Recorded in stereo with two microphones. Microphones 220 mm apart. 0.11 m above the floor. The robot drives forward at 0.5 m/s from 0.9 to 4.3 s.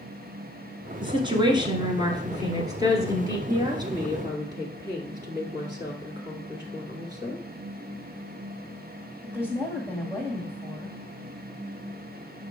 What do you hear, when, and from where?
1.0 s a woman speaking: 20° right (ahead or behind), 1.2 m; by 3.4 s 15° right (ahead or behind), 1.8 m
3.5 s a woman speaking: 20° right (ahead or behind), 1.4 m
9.2 s a woman speaking: 10° right (ahead or behind), 3 m